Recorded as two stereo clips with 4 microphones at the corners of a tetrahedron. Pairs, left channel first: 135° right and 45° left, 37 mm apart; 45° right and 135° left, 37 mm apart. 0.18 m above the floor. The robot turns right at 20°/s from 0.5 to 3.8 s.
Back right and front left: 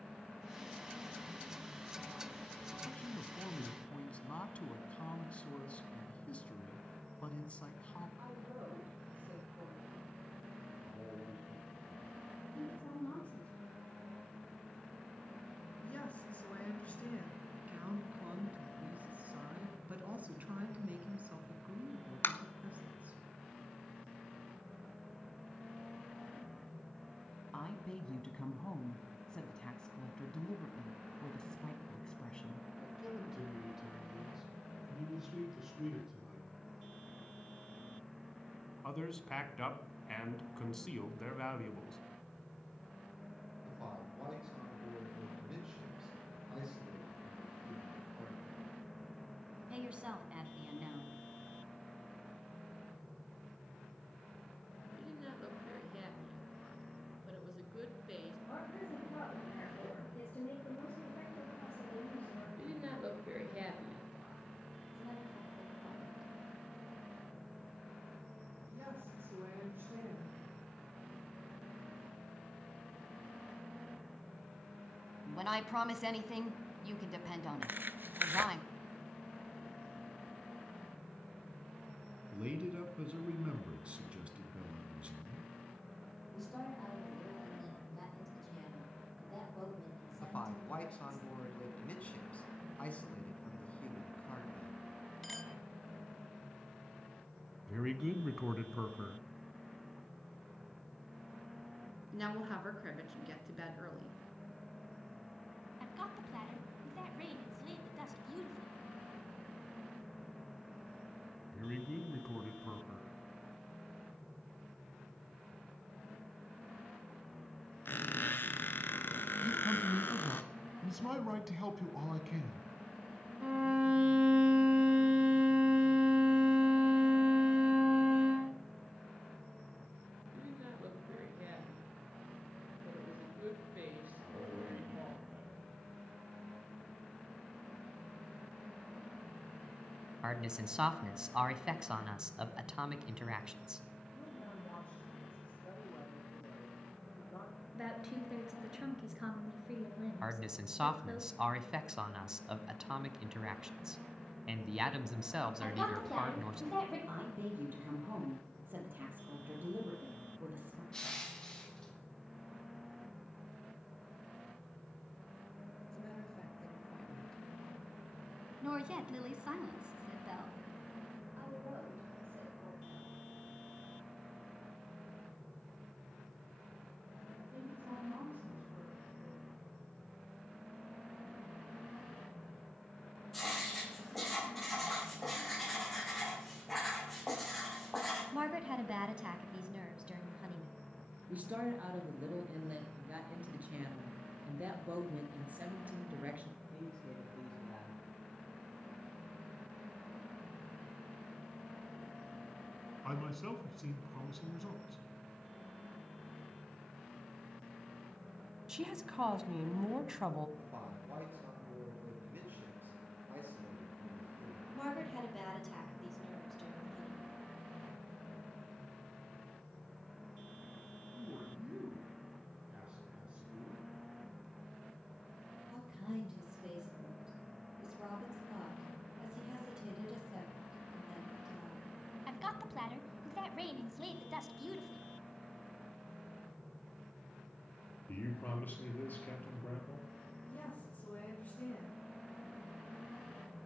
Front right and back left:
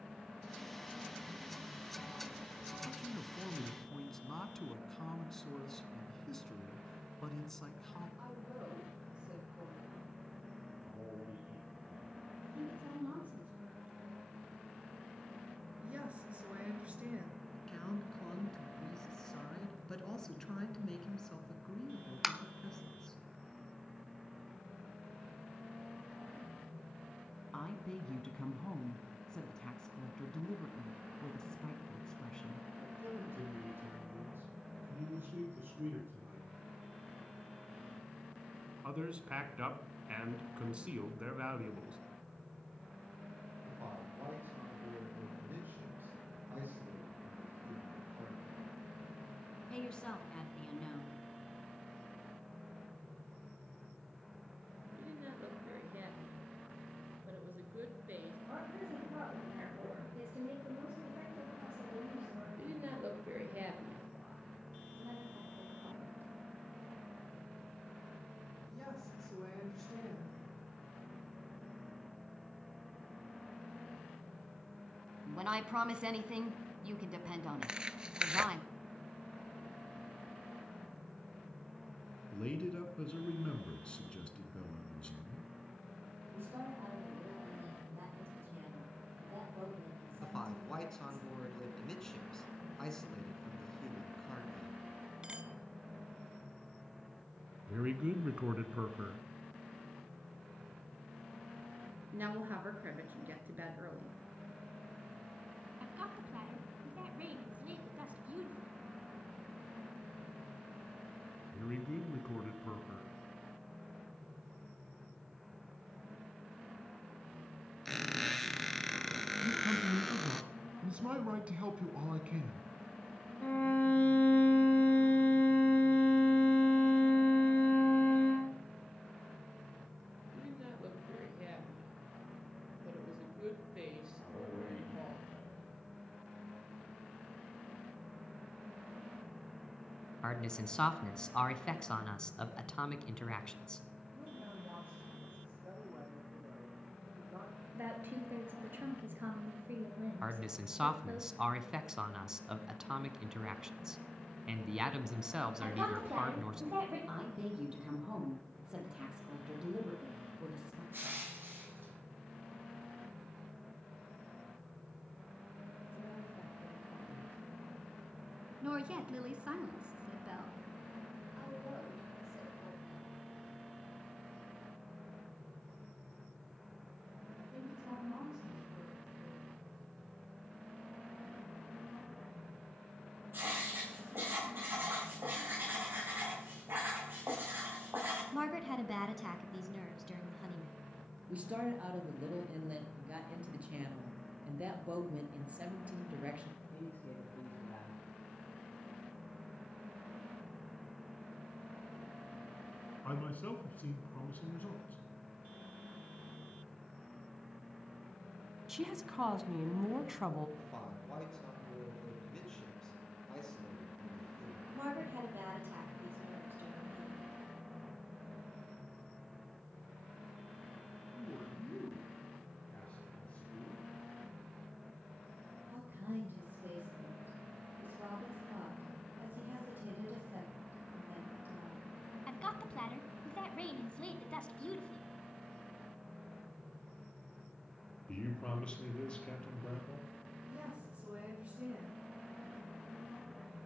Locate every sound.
2.9 s a man speaking: 140° right, 1.2 m; by 8.1 s 120° right, 1.2 m
8.2 s a woman speaking: 75° left, 8.5 m
10.8 s a man speaking: 90° left, 4 m
12.4 s a woman speaking: 175° left, 4.5 m
15.8 s a woman speaking: straight behind, 2.5 m
17.5 s a woman speaking: 25° left, 2 m
22.2 s tapping: 140° right, 0.8 m
27.5 s a woman speaking: 95° right, 1.1 m
32.8 s a man speaking: 120° left, 6 m
38.8 s a man speaking: 155° left, 1.5 m
43.6 s a man speaking: 115° left, 8 m
49.7 s a woman speaking: 5° left, 2 m
55.0 s a woman speaking: 120° left, 2 m
58.5 s a woman speaking: 175° left, 5.5 m
62.6 s a woman speaking: 100° left, 3.5 m
64.9 s a woman speaking: 120° left, 7.5 m
68.7 s a woman speaking: 50° left, 10 m
75.3 s a woman speaking: 120° left, 1.1 m
77.6 s tearing paper: 70° left, 0.5 m
82.3 s a man speaking: 5° left, 1.5 m
86.3 s a woman speaking: 140° left, 8 m
90.2 s a man speaking: 115° right, 2 m
95.2 s a clink: 145° left, 0.9 m
97.7 s a man speaking: 130° left, 1.2 m
102.1 s a woman speaking: 125° left, 2.5 m
105.8 s a woman speaking: 130° left, 1.5 m
111.5 s a man speaking: 60° right, 1.5 m
117.8 s a squeak: 130° right, 1.0 m
119.4 s a man speaking: 125° left, 1.3 m
123.4 s a violin: 5° right, 1.6 m
130.3 s a woman speaking: 70° left, 3.5 m
134.2 s a man speaking: 5° left, 6.5 m
140.2 s a man speaking: straight ahead, 1.1 m
144.1 s a woman speaking: straight behind, 8.5 m
147.7 s a woman speaking: 120° left, 3 m
150.2 s a man speaking: 90° left, 1.1 m
155.6 s a woman speaking: 140° left, 6.5 m
157.1 s a woman speaking: 70° left, 5 m
160.9 s crushing: 150° left, 3.5 m
165.9 s a woman speaking: 65° right, 3 m
168.6 s a woman speaking: 95° left, 1.3 m
171.4 s a woman speaking: 55° left, 10 m
177.4 s a woman speaking: 65° left, 6.5 m
183.3 s writing: 135° left, 9.5 m
188.3 s a woman speaking: 45° left, 1.1 m
191.3 s a woman speaking: 85° left, 3 m
196.6 s a man speaking: 55° right, 4.5 m
203.0 s a man speaking: 55° right, 1.7 m
208.7 s a woman speaking: 80° left, 1.0 m
210.6 s a man speaking: 25° left, 5 m
214.7 s a woman speaking: 140° left, 6 m
221.1 s a man speaking: 5° right, 3 m
225.7 s a woman speaking: 115° left, 6.5 m
232.3 s a woman speaking: 45° right, 1.3 m
238.1 s a man speaking: 105° right, 4.5 m
240.4 s a woman speaking: straight behind, 6.5 m